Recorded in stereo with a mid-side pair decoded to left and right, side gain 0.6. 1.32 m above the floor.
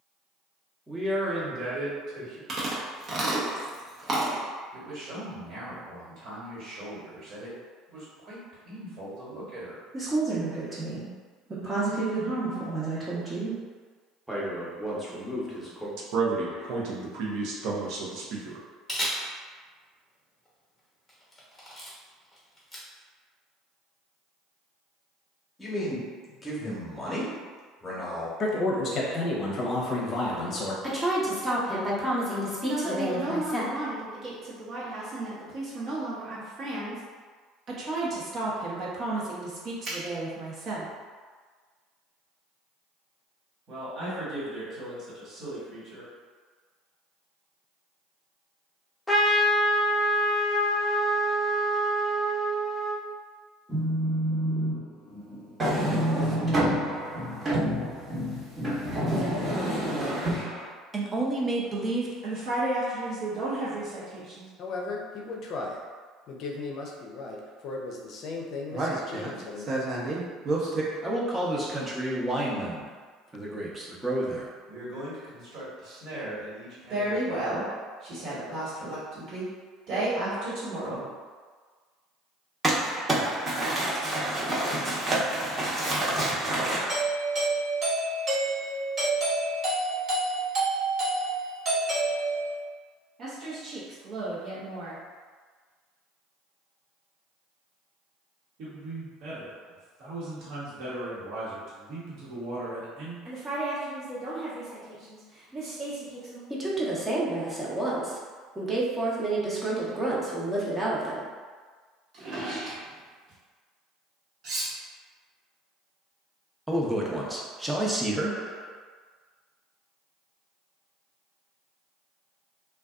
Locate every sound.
0.9 s a man speaking: 15° right, 0.8 m; by 2.4 s 45° right, 1.5 m
2.5 s chewing: 35° right, 0.7 m
4.7 s a man speaking: 50° right, 1.5 m
9.9 s a woman speaking: 25° right, 0.8 m
14.3 s a man speaking: straight ahead, 0.9 m
16.0 s a man speaking: 70° right, 0.7 m
18.9 s a camera shutter: 10° left, 1.0 m
25.6 s a man speaking: 20° left, 1.0 m
28.4 s a man speaking: 50° left, 0.7 m
30.8 s a woman speaking: 10° right, 0.9 m
32.6 s a woman speaking: 40° right, 0.9 m
37.7 s a woman speaking: 45° right, 0.8 m
39.9 s a finger snap: 50° right, 1.2 m
43.7 s a man speaking: 45° right, 1.6 m
49.1 s a trumpet: 10° left, 0.7 m
53.7 s a phone buzzing: 5° right, 0.9 m
55.6 s a sliding door: 25° right, 1.0 m
60.9 s a woman speaking: 25° right, 0.6 m
62.2 s a woman speaking: 50° right, 0.7 m
64.6 s a man speaking: 55° left, 0.5 m
68.7 s a man speaking: 45° right, 0.9 m
71.0 s a man speaking: 15° right, 0.8 m
74.7 s a man speaking: 50° right, 1.5 m
76.9 s a woman speaking: 50° right, 1.4 m
82.6 s crumpling: 20° right, 0.9 m
86.9 s a doorbell: 40° right, 1.3 m
93.2 s a woman speaking: 55° right, 0.7 m
98.6 s a man speaking: 60° right, 1.1 m
103.2 s a woman speaking: 25° right, 0.9 m
106.5 s a woman speaking: 15° right, 0.8 m
112.1 s a drawer: 50° right, 1.2 m
114.4 s cutlery clinking: 60° right, 1.1 m
116.7 s a man speaking: 5° right, 0.6 m